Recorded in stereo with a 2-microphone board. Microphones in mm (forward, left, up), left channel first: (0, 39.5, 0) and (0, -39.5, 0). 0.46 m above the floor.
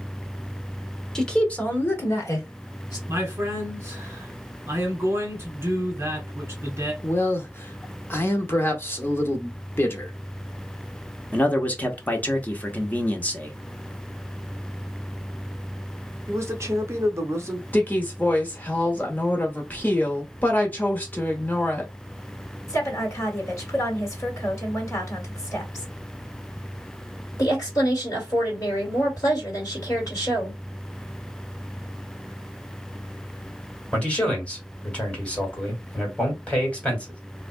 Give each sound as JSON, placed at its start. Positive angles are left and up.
{"t": 1.1, "sound": "a man speaking", "side_deg": 5, "distance_m": 1.0}
{"t": 3.1, "sound": "a man speaking", "side_deg": -30, "distance_m": 1.4}
{"t": 7.0, "sound": "a man speaking", "side_deg": 30, "distance_m": 0.8}
{"t": 11.3, "sound": "a man speaking", "side_deg": 20, "distance_m": 0.7}
{"t": 16.3, "sound": "a man speaking", "side_deg": -30, "distance_m": 0.8}
{"t": 17.7, "sound": "a woman speaking", "side_deg": 25, "distance_m": 0.9}
{"t": 22.7, "sound": "a woman speaking", "side_deg": 40, "distance_m": 1.5}
{"t": 27.4, "sound": "a woman speaking", "side_deg": 40, "distance_m": 2.0}
{"t": 33.9, "sound": "a man speaking", "side_deg": 15, "distance_m": 1.9}